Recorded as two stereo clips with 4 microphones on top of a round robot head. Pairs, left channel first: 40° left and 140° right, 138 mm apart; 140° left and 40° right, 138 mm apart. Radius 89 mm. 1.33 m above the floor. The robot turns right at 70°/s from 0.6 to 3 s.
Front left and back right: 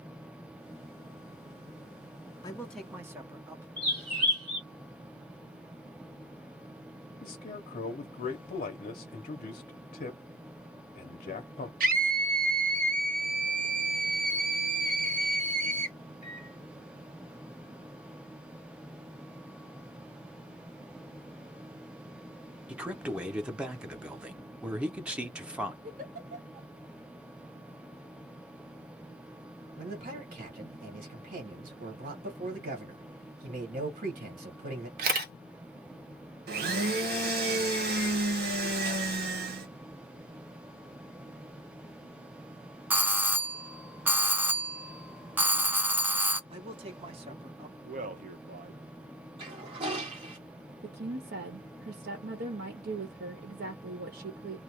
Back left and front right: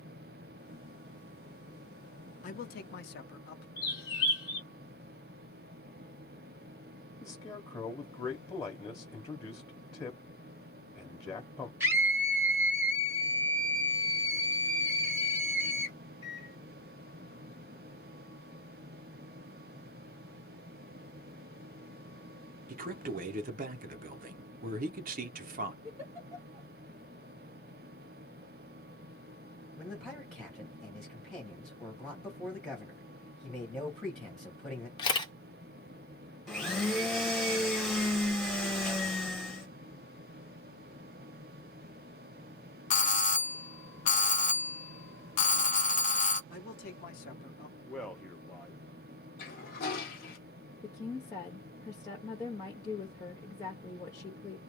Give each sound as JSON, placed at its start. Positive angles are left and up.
{"t": 2.4, "sound": "a man speaking", "azimuth_deg": 105, "distance_m": 0.6}
{"t": 3.8, "sound": "a bird", "azimuth_deg": 155, "distance_m": 1.5}
{"t": 7.2, "sound": "a man speaking", "azimuth_deg": 75, "distance_m": 0.7}
{"t": 11.8, "sound": "a scream", "azimuth_deg": -115, "distance_m": 1.1}
{"t": 16.2, "sound": "a microwave", "azimuth_deg": 80, "distance_m": 1.1}
{"t": 22.7, "sound": "a man speaking", "azimuth_deg": -60, "distance_m": 0.6}
{"t": 25.8, "sound": "a giggle", "azimuth_deg": -110, "distance_m": 1.0}
{"t": 29.8, "sound": "a man speaking", "azimuth_deg": -130, "distance_m": 1.2}
{"t": 35.0, "sound": "a camera shutter", "azimuth_deg": -160, "distance_m": 0.8}
{"t": 36.5, "sound": "a blender", "azimuth_deg": -130, "distance_m": 1.1}
{"t": 42.9, "sound": "a doorbell", "azimuth_deg": 145, "distance_m": 0.5}
{"t": 46.5, "sound": "a man speaking", "azimuth_deg": 165, "distance_m": 0.8}
{"t": 47.9, "sound": "a man speaking", "azimuth_deg": -135, "distance_m": 0.8}
{"t": 49.4, "sound": "a toilet flushing", "azimuth_deg": 165, "distance_m": 0.9}
{"t": 50.8, "sound": "a woman speaking", "azimuth_deg": -150, "distance_m": 0.9}